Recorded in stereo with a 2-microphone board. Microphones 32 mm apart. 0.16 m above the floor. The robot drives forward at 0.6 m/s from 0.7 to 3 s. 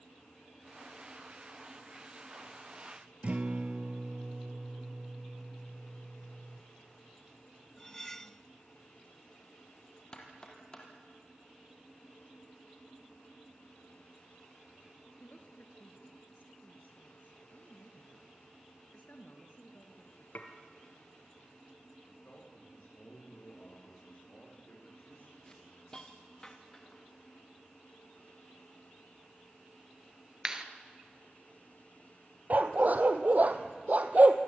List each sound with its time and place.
3.2 s a guitar: 40° right (ahead or behind), 1.8 m
7.8 s cutlery clinking: 10° left (ahead or behind), 0.6 m
10.1 s knocking: 25° left (ahead or behind), 4 m
15.2 s a woman speaking: 60° left (ahead or behind), 3 m
20.4 s dishes clattering: 60° left (ahead or behind), 2 m
22.1 s a man speaking: 70° left (ahead or behind), 8.5 m
25.4 s a hiss: 20° left (ahead or behind), 2.5 m
30.4 s a clap: 20° right (ahead or behind), 1.9 m
32.5 s a dog barking: 50° right (ahead or behind), 1.4 m